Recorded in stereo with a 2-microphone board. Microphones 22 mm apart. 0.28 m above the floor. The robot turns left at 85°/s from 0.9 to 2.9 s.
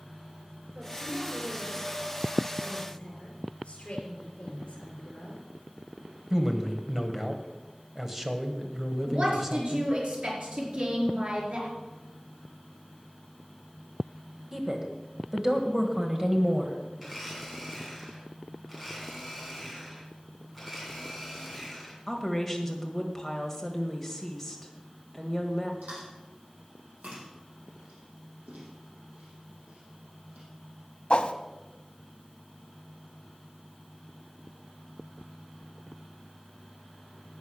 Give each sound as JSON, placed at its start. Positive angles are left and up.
{"t": 0.8, "sound": "a woman speaking", "azimuth_deg": -60, "distance_m": 5.0}
{"t": 6.3, "sound": "a man speaking", "side_deg": -20, "distance_m": 1.3}
{"t": 9.1, "sound": "a woman speaking", "side_deg": -60, "distance_m": 4.5}
{"t": 14.5, "sound": "a woman speaking", "side_deg": -30, "distance_m": 1.4}
{"t": 17.0, "sound": "a blender", "side_deg": -5, "distance_m": 3.0}
{"t": 22.1, "sound": "a woman speaking", "side_deg": 10, "distance_m": 1.4}
{"t": 25.8, "sound": "chewing", "side_deg": -80, "distance_m": 4.5}
{"t": 31.1, "sound": "a whoosh", "side_deg": 45, "distance_m": 0.7}